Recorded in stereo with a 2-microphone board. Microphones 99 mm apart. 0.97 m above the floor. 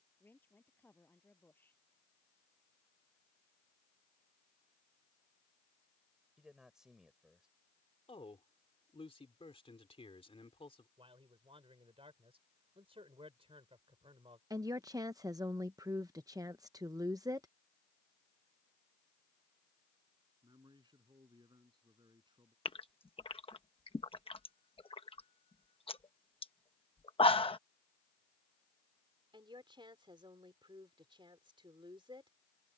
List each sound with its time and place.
0.2 s a woman speaking: 20° left (ahead or behind)
6.4 s a man speaking: 5° right (ahead or behind)
8.1 s a man speaking: 70° left (ahead or behind)
11.0 s a man speaking: 70° right (ahead or behind)
14.5 s a woman speaking: 35° right (ahead or behind)
20.4 s a man speaking: 45° right (ahead or behind)
22.6 s a gasp: 65° left (ahead or behind)
29.3 s a woman speaking: 55° right (ahead or behind)